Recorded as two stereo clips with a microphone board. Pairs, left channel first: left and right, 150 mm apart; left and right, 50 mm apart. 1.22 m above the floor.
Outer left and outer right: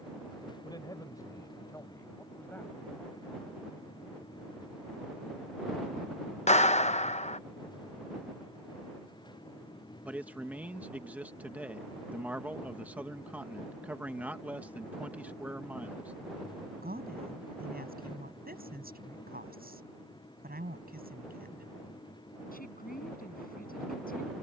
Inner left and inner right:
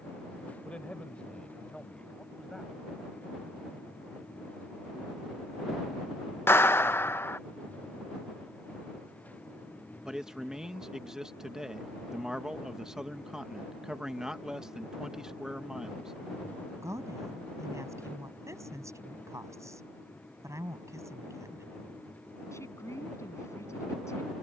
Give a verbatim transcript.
But in heaven's name, tell me, what was that? But its remains exist today, the marvel of the southern continent, covering not less than twenty square miles. Go there and ask him what this instrument costs, but I won't kiss him again. She grieved and fretted until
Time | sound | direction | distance
0.7 | a man speaking | 25° left (ahead or behind) | ?
6.5 | a clap | 50° left (ahead or behind) | ?
10.0 | a man speaking | 10° right (ahead or behind) | ?
16.8 | a woman speaking | 85° right | ?
22.5 | a woman speaking | 75° left (ahead or behind) | ?